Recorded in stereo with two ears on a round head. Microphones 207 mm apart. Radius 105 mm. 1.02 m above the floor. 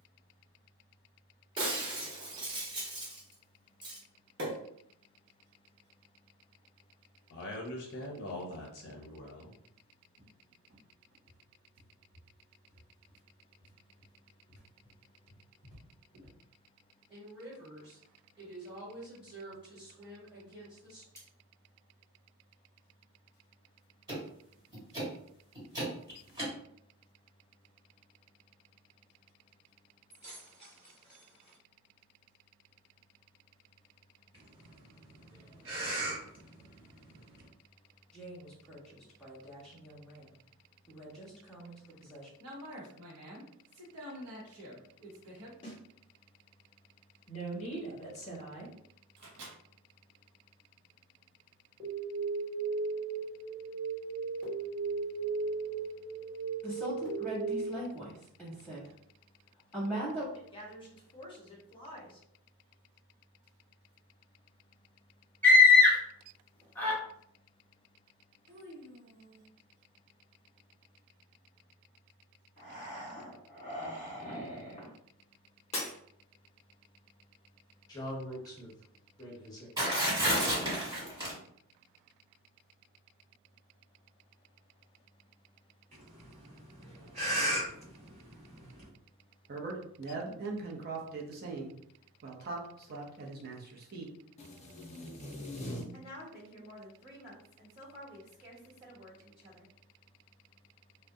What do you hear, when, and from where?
1.6 s breaking glass: 20° right (ahead or behind), 0.9 m
4.4 s a pop: 55° right (ahead or behind), 1.0 m
7.3 s a man speaking: 45° left (ahead or behind), 0.5 m
10.2 s a cupboard door: 60° right (ahead or behind), 1.0 m
17.1 s a woman speaking: 15° right (ahead or behind), 1.5 m
21.1 s cutlery clinking: 10° left (ahead or behind), 0.5 m
24.1 s ticking: 20° right (ahead or behind), 1.7 m
30.1 s keys jangling: 30° right (ahead or behind), 1.4 m
34.3 s breathing: 20° right (ahead or behind), 0.9 m
38.1 s a woman speaking: 5° left (ahead or behind), 1.0 m
42.4 s a man speaking: 70° right (ahead or behind), 0.8 m
45.6 s a snare drum: 20° left (ahead or behind), 1.0 m
47.3 s a woman speaking: 30° left (ahead or behind), 1.2 m
49.2 s a microwave: 75° right (ahead or behind), 0.8 m
51.8 s an alarm: 20° right (ahead or behind), 1.4 m
56.6 s a woman speaking: 5° left (ahead or behind), 1.4 m
60.4 s a woman speaking: 25° left (ahead or behind), 0.7 m
65.4 s a scream: 10° left (ahead or behind), 1.0 m
68.5 s a child speaking: 50° right (ahead or behind), 0.7 m
72.6 s breathing: 35° left (ahead or behind), 0.9 m
75.7 s breaking glass: 30° left (ahead or behind), 0.8 m
77.9 s a man speaking: 15° left (ahead or behind), 1.0 m
79.8 s tearing paper: 20° right (ahead or behind), 1.8 m
85.9 s breathing: 30° right (ahead or behind), 1.1 m
89.5 s a man speaking: 40° right (ahead or behind), 0.6 m
94.4 s tape being pulled: 30° left (ahead or behind), 0.5 m
95.9 s a woman speaking: 10° right (ahead or behind), 1.3 m